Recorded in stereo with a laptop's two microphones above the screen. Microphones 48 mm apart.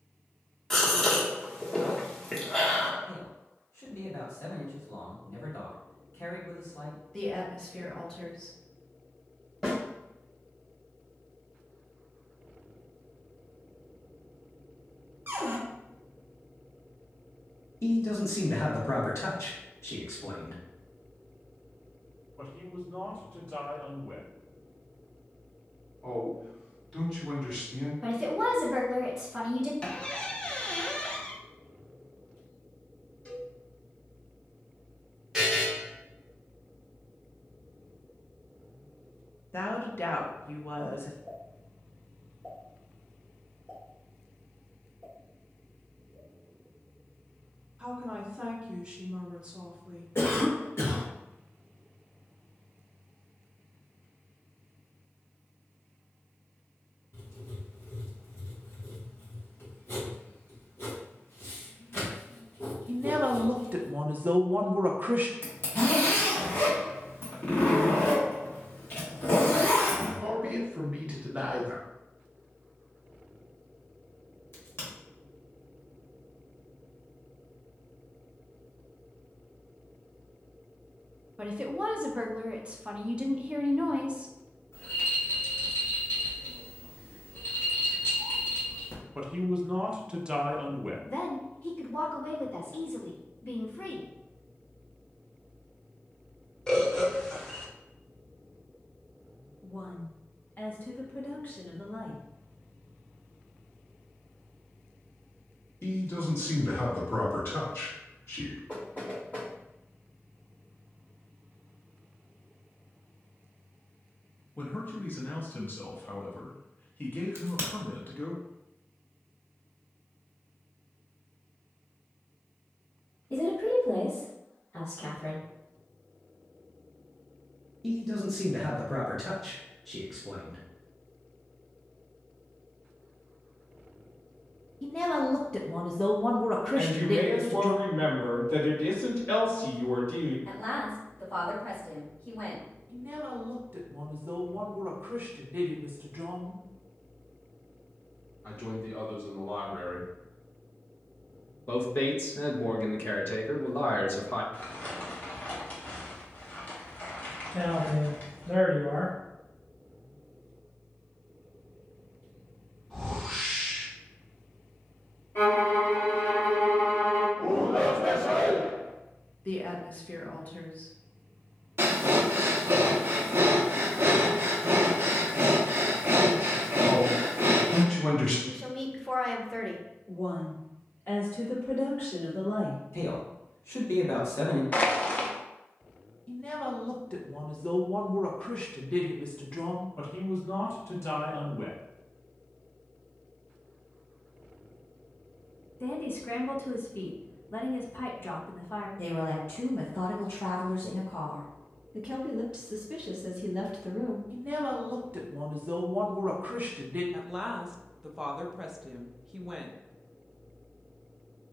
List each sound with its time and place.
0.7 s a gasp: 10° left (ahead or behind), 1.0 m
3.1 s a man speaking: 80° left, 1.6 m
7.1 s a woman speaking: 15° left (ahead or behind), 0.9 m
9.6 s a snare drum: 5° left (ahead or behind), 1.8 m
15.3 s a cupboard door: 55° right (ahead or behind), 0.8 m
17.8 s a man speaking: 80° left, 1.2 m
22.4 s a man speaking: 25° left (ahead or behind), 1.9 m
26.0 s a man speaking: 15° left (ahead or behind), 2.0 m
28.0 s a woman speaking: 10° right (ahead or behind), 0.6 m
29.8 s a squeak: 25° left (ahead or behind), 0.5 m
33.2 s a cowbell: 30° left (ahead or behind), 1.6 m
35.3 s a buzzer: 10° right (ahead or behind), 1.2 m
39.5 s a woman speaking: 50° left (ahead or behind), 0.7 m
41.3 s a pop: 15° right (ahead or behind), 1.0 m
47.8 s a woman speaking: 25° right (ahead or behind), 1.0 m
50.1 s a cough: 60° left (ahead or behind), 1.3 m
57.1 s writing: 65° left (ahead or behind), 1.5 m
62.9 s a woman speaking: 40° right (ahead or behind), 0.6 m
65.4 s a zipper: 50° left (ahead or behind), 1.3 m
70.2 s a man speaking: 30° right (ahead or behind), 0.8 m
74.5 s a crack: 60° left (ahead or behind), 1.2 m
81.4 s a woman speaking: 25° right (ahead or behind), 0.6 m
84.7 s a rattle: 60° left (ahead or behind), 1.1 m
89.2 s a man speaking: 20° right (ahead or behind), 0.7 m
91.0 s a woman speaking: 50° left (ahead or behind), 1.3 m
96.7 s a bird: 15° left (ahead or behind), 1.2 m
99.6 s a woman speaking: 40° left (ahead or behind), 0.9 m
105.8 s a man speaking: 60° left (ahead or behind), 1.6 m
108.7 s knocking: 35° left (ahead or behind), 1.9 m
114.6 s a man speaking: 45° left (ahead or behind), 0.9 m
117.3 s a crack: 65° right (ahead or behind), 0.8 m
123.3 s a woman speaking: 50° left (ahead or behind), 1.3 m
127.8 s a man speaking: centre (ahead or behind), 0.6 m
134.8 s a woman speaking: 20° left (ahead or behind), 0.5 m
136.8 s a woman speaking: 60° left (ahead or behind), 1.6 m
140.4 s a woman speaking: 40° left (ahead or behind), 1.3 m
142.9 s a woman speaking: 50° right (ahead or behind), 0.9 m
148.4 s a man speaking: 50° left (ahead or behind), 1.3 m
151.7 s a man speaking: 50° left (ahead or behind), 0.8 m
154.5 s crumpling: 40° left (ahead or behind), 0.8 m
157.5 s a man speaking: 5° right (ahead or behind), 0.7 m
162.9 s a whoosh: 10° left (ahead or behind), 1.0 m
165.3 s a violin: 70° left (ahead or behind), 1.3 m
167.4 s a shout: 15° left (ahead or behind), 0.5 m
169.4 s a woman speaking: 35° left (ahead or behind), 0.7 m
171.8 s breathing: 55° right (ahead or behind), 0.6 m
176.8 s a man speaking: 15° left (ahead or behind), 0.8 m
178.4 s a woman speaking: 5° left (ahead or behind), 0.8 m
180.1 s a woman speaking: 60° left (ahead or behind), 1.9 m
182.9 s a man speaking: 65° left (ahead or behind), 1.0 m
184.7 s crushing: 35° left (ahead or behind), 0.6 m
186.3 s a woman speaking: 25° left (ahead or behind), 0.6 m
190.0 s a man speaking: 75° left (ahead or behind), 1.1 m
195.8 s a woman speaking: 50° left (ahead or behind), 0.8 m
199.0 s a woman speaking: 55° left (ahead or behind), 0.7 m
201.9 s a woman speaking: 20° right (ahead or behind), 1.1 m
204.3 s a woman speaking: 40° right (ahead or behind), 0.7 m
207.1 s a woman speaking: 10° right (ahead or behind), 0.6 m